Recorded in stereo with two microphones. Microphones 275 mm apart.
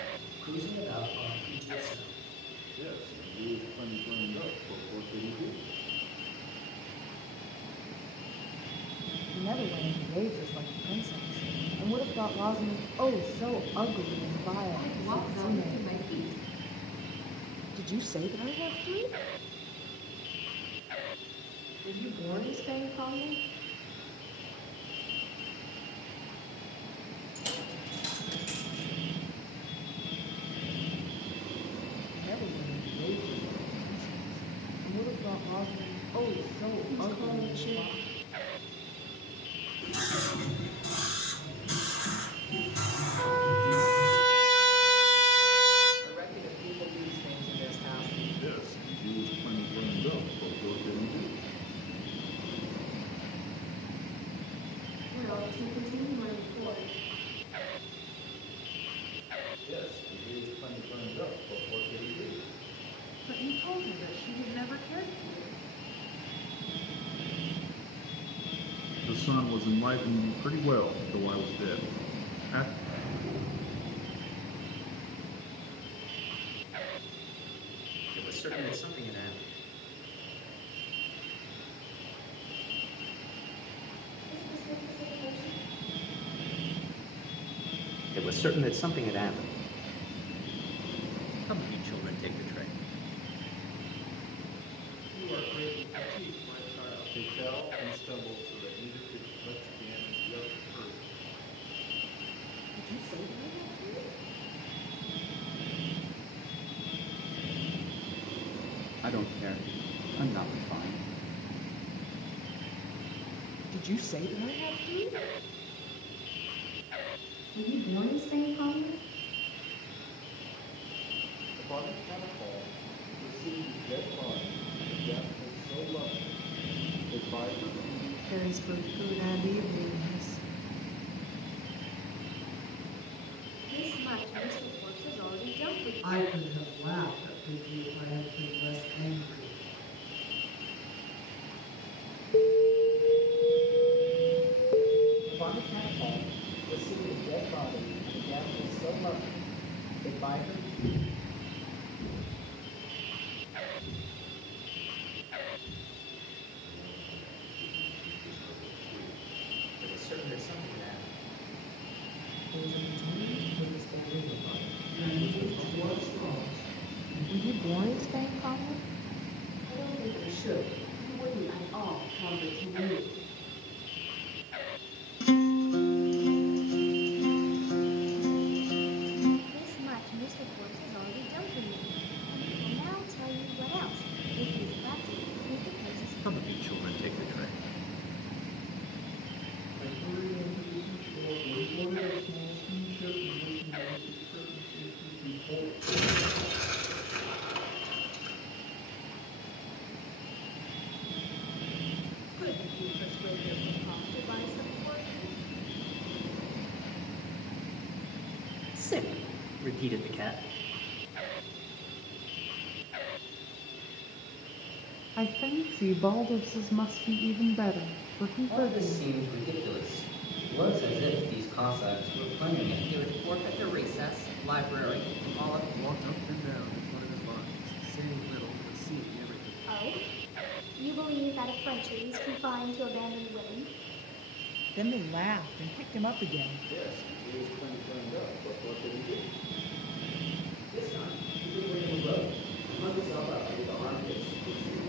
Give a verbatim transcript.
Cruising it up on P T S now. Yes, and we will spend growing up for four K D P. You never went into rages like a princess, and would have thought Rosalind oh so ugly and vile I had to as walk you'd without seen lifting her. my feet. Did you say that I have three? Were you born to spend cognac? You never went into rages like a princess, and would have thought Rosalind oh so Who's ugly calling and Chip? vile. I reckon if people lose things in this house. Yes, and we will spend growing up for four K D P. Well, to continue my report, Yes, and we will spend growing up for four K D P. But you told her that she had never cared for you. The sun was enlightening me pretty well, though I was dead. After It was certain that something had happened. Isn't this what Pacific Ocean? It was certain that something had happened. Some of you children take the tray. You are greatly fatigued, my child. They fell and stumbled so that neither could much damage the other person. Did you say that I have three? I don't care. I'm not refined. Did you say that I have three? Were you born in Saint Cognac? Upon the catafalque was seen the dead body of a damsel so lovely that by her beauty There is both good and evil in this. This much Mister Horse has already jumped with you. I could have laughed at Pinky if I had been less angry. Upon the catafalque was seen the dead body of a damsel so lovely that by her No one has visited me since this noble escape. It was certain that something had happened. There was a pretendant with a spolia body. Language was lost. Were you born in Spain, Cognac? I don't think I should. You wouldn't at all have the technique. This much Mister Forbes has already done for you, and he will now tell you what else, if he is elected, he proposes. Some of you children take the tray. I hurried onto the seashore where we boarded a small steamship in which we made the trip in safety to port. Couldn't you persuade your papa to buy some for you? Sip, repeated the cat. I fancy Baldos's must be even better, for he All heard this me. seemed ridiculous. It was as if these Cossacks were playing it. He would forfeit the recess, library, and all of... Walked up and down in front of his lines, saying little but seeing everything. Oh? You believe that effrontery is confined to abandoned women? Then they laughed and picked him up again. Yes, and he was playing growing up for four K D P. This time, he took Wyndham abroad and hung himself up under the armpits of a tree.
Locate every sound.
0.4 s a man speaking: 80° right, 3 m
2.8 s a man speaking: 55° right (ahead or behind), 1.4 m
9.3 s a woman speaking: 10° right (ahead or behind), 0.9 m
14.8 s a woman speaking: 90° left, 3.5 m
17.8 s a woman speaking: 15° right (ahead or behind), 0.6 m
21.8 s a woman speaking: 55° right (ahead or behind), 2.5 m
27.4 s a dropped coin: 30° right (ahead or behind), 3 m
32.1 s a woman speaking: 60° left (ahead or behind), 1.1 m
36.9 s a woman speaking: 65° right (ahead or behind), 3 m
39.8 s a scream: 50° left (ahead or behind), 4 m
43.2 s a trumpet: 40° right (ahead or behind), 1.9 m
46.0 s a woman speaking: 55° right (ahead or behind), 2.0 m
48.4 s a man speaking: 55° left (ahead or behind), 1.3 m
55.1 s a woman speaking: 75° right (ahead or behind), 3.5 m
59.6 s a man speaking: 10° left (ahead or behind), 5 m
63.3 s a woman speaking: 60° left (ahead or behind), 1.3 m
69.1 s a man speaking: 55° left (ahead or behind), 0.5 m
72.8 s a whoosh: 30° right (ahead or behind), 2.5 m
78.2 s a man speaking: 45° left (ahead or behind), 2.0 m
84.3 s a woman speaking: centre (ahead or behind), 4.5 m
88.2 s a man speaking: 5° left (ahead or behind), 0.7 m
91.5 s a man speaking: 50° left (ahead or behind), 0.8 m
95.1 s a woman speaking: 35° left (ahead or behind), 1.4 m
97.1 s a man speaking: 10° left (ahead or behind), 2.5 m
102.8 s a woman speaking: 50° right (ahead or behind), 1.3 m
109.0 s a man speaking: 40° right (ahead or behind), 0.7 m
113.7 s a woman speaking: 30° left (ahead or behind), 0.9 m
117.5 s a woman speaking: 75° left (ahead or behind), 1.6 m
121.6 s a man speaking: 5° left (ahead or behind), 1.4 m
128.3 s a woman speaking: 55° right (ahead or behind), 1.4 m
133.7 s a woman speaking: 70° left (ahead or behind), 3 m
136.0 s a woman speaking: 75° left (ahead or behind), 4 m
142.3 s an alarm: 85° left, 0.6 m
145.3 s a man speaking: 25° left (ahead or behind), 1.3 m
150.8 s breathing: 55° left (ahead or behind), 2.5 m
156.6 s a man speaking: 75° right (ahead or behind), 2.5 m
159.8 s a man speaking: 40° right (ahead or behind), 4 m
162.5 s a man speaking: 65° right (ahead or behind), 4.5 m
164.9 s a woman speaking: 60° right (ahead or behind), 2 m
167.3 s a woman speaking: 15° right (ahead or behind), 0.8 m
169.7 s a woman speaking: 5° right (ahead or behind), 5.5 m
175.2 s a guitar: 50° left (ahead or behind), 0.7 m
179.5 s a woman speaking: 45° right (ahead or behind), 1.0 m
186.2 s a man speaking: 60° left (ahead or behind), 0.7 m
189.8 s a man speaking: 25° left (ahead or behind), 5.5 m
195.8 s crumpling: 70° left (ahead or behind), 2.5 m
202.4 s a woman speaking: 60° left (ahead or behind), 1.3 m
208.8 s a man speaking: 5° right (ahead or behind), 1.6 m
215.2 s a woman speaking: 5° left (ahead or behind), 0.6 m
218.5 s a man speaking: 70° right (ahead or behind), 5 m
222.9 s a woman speaking: 70° right (ahead or behind), 2 m
225.7 s a man speaking: 55° right (ahead or behind), 1.0 m
229.7 s a woman speaking: 70° right (ahead or behind), 2 m
234.8 s a woman speaking: 30° right (ahead or behind), 0.5 m
236.7 s a man speaking: 35° left (ahead or behind), 3 m
240.7 s a man speaking: 25° right (ahead or behind), 4 m